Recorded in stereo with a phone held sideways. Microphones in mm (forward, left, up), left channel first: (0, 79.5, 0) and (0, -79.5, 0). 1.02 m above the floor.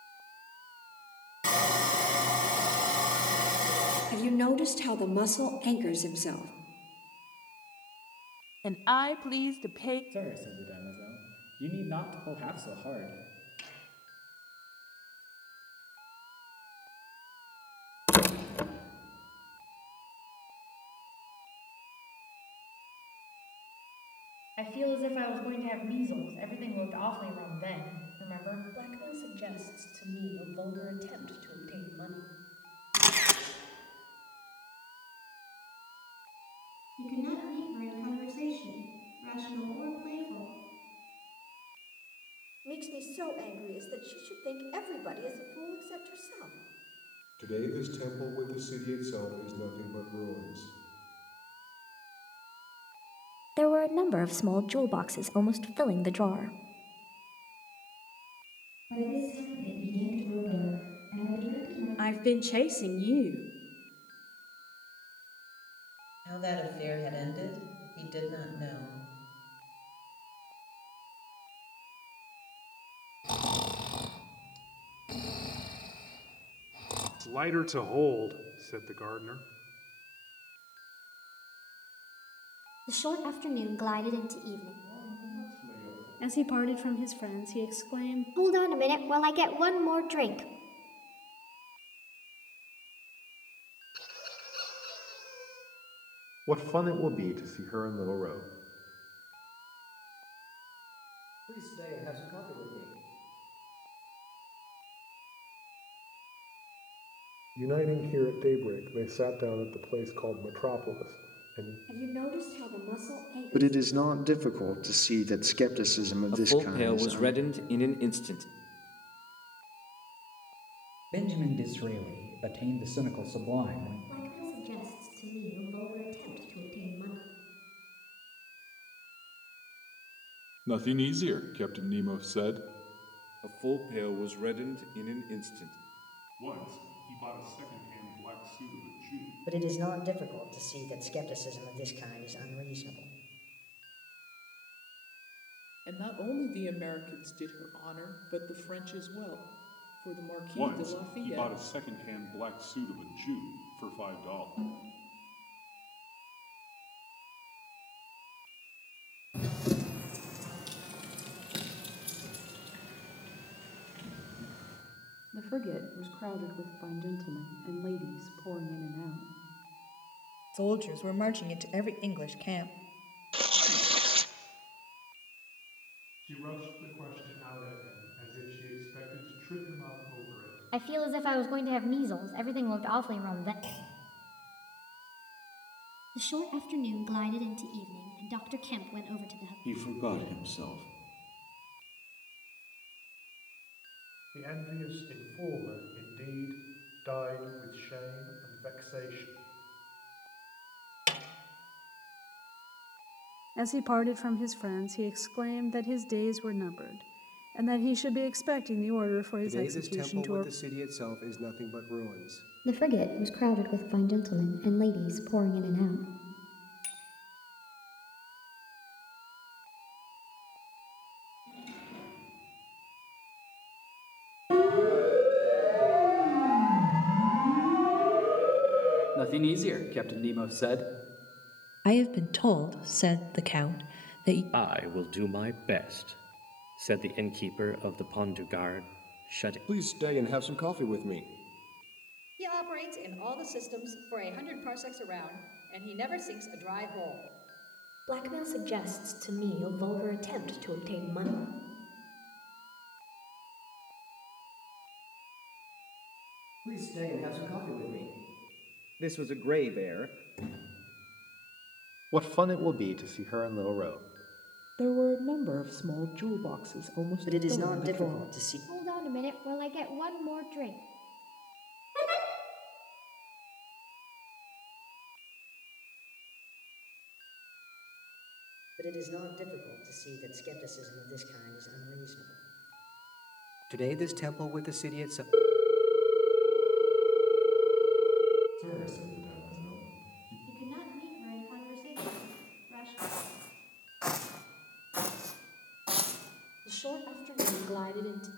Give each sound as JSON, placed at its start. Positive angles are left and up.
{"t": 1.4, "sound": "sawing", "side_deg": -55, "distance_m": 8.0}
{"t": 4.1, "sound": "a woman speaking", "side_deg": 75, "distance_m": 1.8}
{"t": 8.6, "sound": "a woman speaking", "side_deg": 25, "distance_m": 0.6}
{"t": 10.1, "sound": "a man speaking", "side_deg": -60, "distance_m": 2.0}
{"t": 13.6, "sound": "a snare drum", "side_deg": 55, "distance_m": 6.5}
{"t": 18.1, "sound": "tearing paper", "side_deg": 10, "distance_m": 1.1}
{"t": 24.6, "sound": "a woman speaking", "side_deg": 55, "distance_m": 4.5}
{"t": 28.7, "sound": "a woman speaking", "side_deg": -85, "distance_m": 6.5}
{"t": 32.9, "sound": "a camera shutter", "side_deg": -15, "distance_m": 1.7}
{"t": 37.0, "sound": "a woman speaking", "side_deg": 80, "distance_m": 9.0}
{"t": 42.6, "sound": "a woman speaking", "side_deg": -30, "distance_m": 4.5}
{"t": 47.4, "sound": "a man speaking", "side_deg": 45, "distance_m": 3.0}
{"t": 53.6, "sound": "a woman speaking", "side_deg": 0, "distance_m": 0.8}
{"t": 58.9, "sound": "a woman speaking", "side_deg": 75, "distance_m": 9.0}
{"t": 62.0, "sound": "a woman speaking", "side_deg": 75, "distance_m": 1.4}
{"t": 66.2, "sound": "a woman speaking", "side_deg": 70, "distance_m": 6.0}
{"t": 73.2, "sound": "snoring", "side_deg": 60, "distance_m": 1.0}
{"t": 77.2, "sound": "a man speaking", "side_deg": -20, "distance_m": 0.9}
{"t": 82.9, "sound": "a woman speaking", "side_deg": 15, "distance_m": 2.5}
{"t": 84.8, "sound": "a man speaking", "side_deg": -60, "distance_m": 6.0}
{"t": 86.2, "sound": "a woman speaking", "side_deg": 50, "distance_m": 1.4}
{"t": 88.4, "sound": "a woman speaking", "side_deg": -45, "distance_m": 1.0}
{"t": 93.9, "sound": "a squeak", "side_deg": 80, "distance_m": 9.5}
{"t": 96.5, "sound": "a man speaking", "side_deg": -20, "distance_m": 1.3}
{"t": 101.5, "sound": "a man speaking", "side_deg": 25, "distance_m": 4.0}
{"t": 107.6, "sound": "a man speaking", "side_deg": -45, "distance_m": 1.2}
{"t": 111.9, "sound": "a woman speaking", "side_deg": -80, "distance_m": 2.5}
{"t": 113.5, "sound": "a man speaking", "side_deg": -65, "distance_m": 1.1}
{"t": 116.3, "sound": "a man speaking", "side_deg": 50, "distance_m": 1.0}
{"t": 121.1, "sound": "a man speaking", "side_deg": -65, "distance_m": 1.6}
{"t": 124.1, "sound": "a woman speaking", "side_deg": 85, "distance_m": 4.0}
{"t": 130.7, "sound": "a man speaking", "side_deg": -40, "distance_m": 1.2}
{"t": 133.4, "sound": "a man speaking", "side_deg": -60, "distance_m": 1.3}
{"t": 136.4, "sound": "a man speaking", "side_deg": -60, "distance_m": 7.5}
{"t": 139.5, "sound": "a man speaking", "side_deg": -40, "distance_m": 3.5}
{"t": 145.9, "sound": "a woman speaking", "side_deg": 60, "distance_m": 2.0}
{"t": 150.6, "sound": "a man speaking", "side_deg": 40, "distance_m": 2.0}
{"t": 154.6, "sound": "a snare drum", "side_deg": -40, "distance_m": 9.0}
{"t": 159.3, "sound": "running footsteps", "side_deg": 10, "distance_m": 1.6}
{"t": 165.3, "sound": "a woman speaking", "side_deg": 0, "distance_m": 1.8}
{"t": 170.5, "sound": "a woman speaking", "side_deg": 55, "distance_m": 1.2}
{"t": 173.3, "sound": "tearing paper", "side_deg": -35, "distance_m": 0.5}
{"t": 176.2, "sound": "a man speaking", "side_deg": 10, "distance_m": 6.5}
{"t": 180.7, "sound": "a woman speaking", "side_deg": -30, "distance_m": 1.5}
{"t": 183.6, "sound": "a clunk", "side_deg": 50, "distance_m": 2.5}
{"t": 186.2, "sound": "a woman speaking", "side_deg": -50, "distance_m": 1.7}
{"t": 189.7, "sound": "a man speaking", "side_deg": 45, "distance_m": 2.5}
{"t": 194.3, "sound": "a man speaking", "side_deg": -10, "distance_m": 5.5}
{"t": 201.1, "sound": "a snare drum", "side_deg": -50, "distance_m": 1.3}
{"t": 203.6, "sound": "a woman speaking", "side_deg": -20, "distance_m": 0.5}
{"t": 209.4, "sound": "a man speaking", "side_deg": -25, "distance_m": 1.4}
{"t": 212.7, "sound": "a woman speaking", "side_deg": 70, "distance_m": 1.4}
{"t": 216.8, "sound": "a bicycle bell", "side_deg": 0, "distance_m": 3.5}
{"t": 221.5, "sound": "a drawer", "side_deg": 35, "distance_m": 9.0}
{"t": 224.5, "sound": "a siren", "side_deg": -40, "distance_m": 8.5}
{"t": 229.2, "sound": "a man speaking", "side_deg": 10, "distance_m": 2.0}
{"t": 231.8, "sound": "a woman speaking", "side_deg": 60, "distance_m": 0.7}
{"t": 234.5, "sound": "a man speaking", "side_deg": -70, "distance_m": 0.6}
{"t": 239.7, "sound": "a man speaking", "side_deg": -40, "distance_m": 0.7}
{"t": 242.4, "sound": "a woman speaking", "side_deg": -75, "distance_m": 2.5}
{"t": 248.1, "sound": "a woman speaking", "side_deg": -65, "distance_m": 3.5}
{"t": 251.2, "sound": "a snare drum", "side_deg": -35, "distance_m": 9.0}
{"t": 256.6, "sound": "a man speaking", "side_deg": -50, "distance_m": 5.5}
{"t": 259.0, "sound": "a man speaking", "side_deg": -70, "distance_m": 0.7}
{"t": 260.4, "sound": "a thud", "side_deg": 65, "distance_m": 9.5}
{"t": 262.1, "sound": "a man speaking", "side_deg": -30, "distance_m": 0.8}
{"t": 264.8, "sound": "a woman speaking", "side_deg": -35, "distance_m": 1.0}
{"t": 267.3, "sound": "a man speaking", "side_deg": -60, "distance_m": 2.0}
{"t": 268.7, "sound": "a woman speaking", "side_deg": -55, "distance_m": 0.9}
{"t": 271.9, "sound": "a giggle", "side_deg": -10, "distance_m": 8.0}
{"t": 278.8, "sound": "a man speaking", "side_deg": -80, "distance_m": 4.5}
{"t": 283.7, "sound": "a man speaking", "side_deg": -5, "distance_m": 1.0}
{"t": 285.3, "sound": "a ringtone", "side_deg": -20, "distance_m": 0.8}
{"t": 288.6, "sound": "a man speaking", "side_deg": 20, "distance_m": 8.5}
{"t": 290.4, "sound": "a woman speaking", "side_deg": -35, "distance_m": 8.5}
{"t": 292.0, "sound": "footsteps", "side_deg": 25, "distance_m": 4.0}
{"t": 296.6, "sound": "a woman speaking", "side_deg": 20, "distance_m": 3.5}